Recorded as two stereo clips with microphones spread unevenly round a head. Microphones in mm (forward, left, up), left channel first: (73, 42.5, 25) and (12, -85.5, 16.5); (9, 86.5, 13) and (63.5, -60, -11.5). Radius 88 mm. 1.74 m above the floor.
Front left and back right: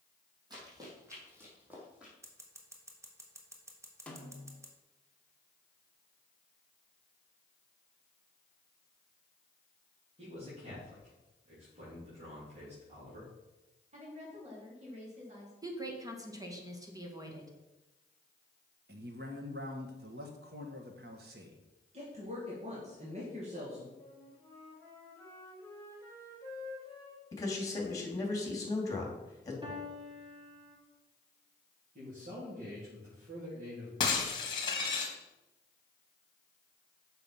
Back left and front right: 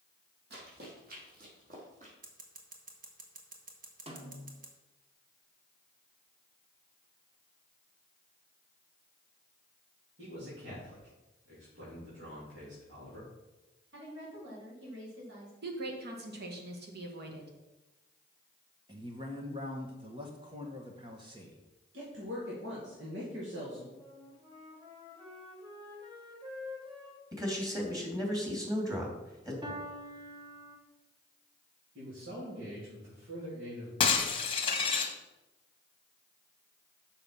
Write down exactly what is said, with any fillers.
He was a Catholic, explained the drawn faced Oliver. Having read the letter, he raised his eyes. Too great concentration is to be avoided. And he ran round the left corner of the palisade. Get to work at once and make yourselves... Because she said we should never see Snowdrop. As... He was so engaged with the further aid of...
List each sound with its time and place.
0.5 s running footsteps: 55° right, 4 m; by 2.1 s 30° right, 4 m
2.2 s scissors: 45° right, 1.5 m
4.1 s a snare drum: 15° right, 1.7 m
10.2 s a man speaking: 70° right, 4 m
13.9 s a woman speaking: 75° right, 4.5 m
15.6 s a woman speaking: 50° right, 1.9 m
18.9 s a man speaking: 135° right, 1.3 m
21.9 s a woman speaking: 75° right, 2 m
24.0 s a flute: 5° right, 3 m
27.3 s a man speaking: straight ahead, 3 m
29.6 s a piano: 115° right, 1.7 m
31.9 s a man speaking: 90° right, 3.5 m
34.0 s breaking glass: 110° left, 1.0 m